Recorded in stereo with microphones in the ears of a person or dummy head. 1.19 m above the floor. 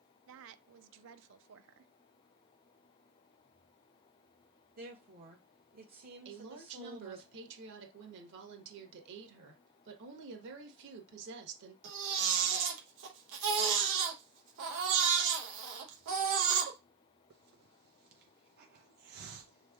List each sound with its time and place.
0.3 s a woman speaking: 65° right (ahead or behind), 0.6 m
4.8 s a woman speaking: 50° right (ahead or behind), 1.5 m
6.2 s a woman speaking: 60° right (ahead or behind), 1.2 m
11.8 s a baby crying: 70° right (ahead or behind), 0.8 m
17.3 s a hiss: 55° right (ahead or behind), 0.6 m